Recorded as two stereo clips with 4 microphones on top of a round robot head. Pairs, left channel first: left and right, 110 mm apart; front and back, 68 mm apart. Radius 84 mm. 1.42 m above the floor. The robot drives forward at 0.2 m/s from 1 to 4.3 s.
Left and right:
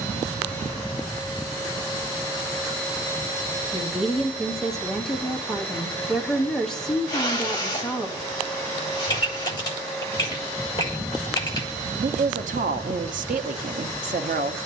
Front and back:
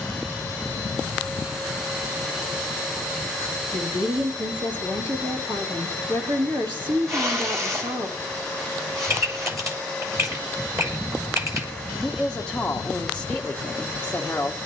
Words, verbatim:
The obedient princess went to her apartment, where her nurse soon found out the sorrow. "Who is a tall and stately king?" said Harold.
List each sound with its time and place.
3.7 s a woman speaking: 175° left, 2.5 m
7.1 s a whoosh: 140° left, 4 m
9.1 s a pop: 140° left, 6.5 m
12.0 s a woman speaking: 80° right, 0.8 m